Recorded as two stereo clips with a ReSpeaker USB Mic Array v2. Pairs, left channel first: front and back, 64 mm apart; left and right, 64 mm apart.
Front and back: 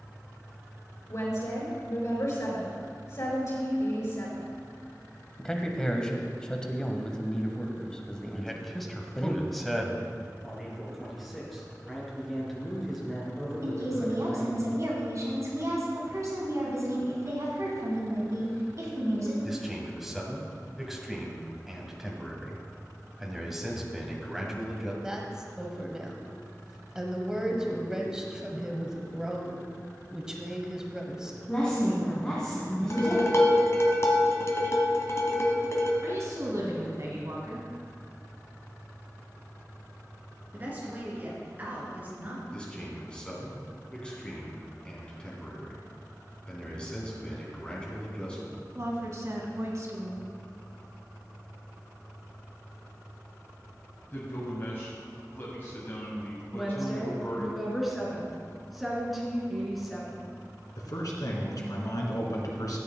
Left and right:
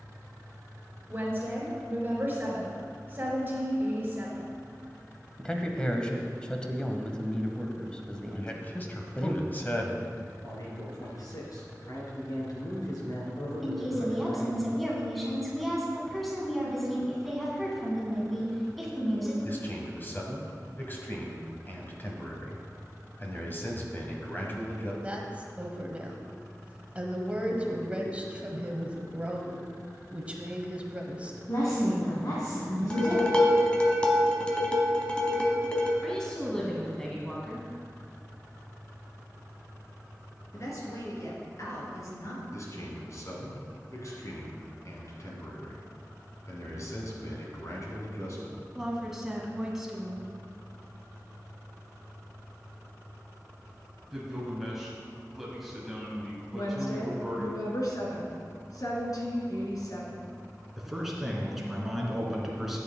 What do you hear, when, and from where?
1.1 s a woman speaking: 30° right, 4.5 m
5.4 s a man speaking: 50° left, 1.0 m
8.3 s a man speaking: 85° left, 1.2 m
10.4 s a man speaking: 90° left, 3.5 m
13.6 s a woman speaking: 175° left, 2.5 m
19.4 s a man speaking: 95° left, 1.7 m
25.0 s a woman speaking: 115° right, 1.2 m
31.5 s a woman speaking: 75° left, 2.5 m
32.9 s dishes clattering: 20° left, 1.3 m
36.0 s a woman speaking: 165° left, 1.6 m
40.5 s a woman speaking: 120° left, 3.5 m
42.5 s a man speaking: 70° left, 2.5 m
48.8 s a woman speaking: 175° right, 2 m
54.1 s a man speaking: 10° right, 1.4 m
56.5 s a woman speaking: 90° left, 2.5 m
60.8 s a man speaking: 5° right, 2 m